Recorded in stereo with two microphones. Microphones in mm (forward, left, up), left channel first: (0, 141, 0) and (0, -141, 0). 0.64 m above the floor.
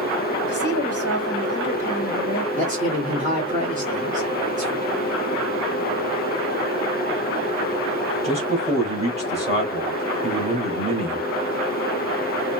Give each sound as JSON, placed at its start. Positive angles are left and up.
{"t": 0.5, "sound": "a woman speaking", "side_deg": -55, "distance_m": 2.5}
{"t": 2.5, "sound": "a man speaking", "side_deg": -25, "distance_m": 1.8}
{"t": 8.2, "sound": "a man speaking", "side_deg": -25, "distance_m": 3.5}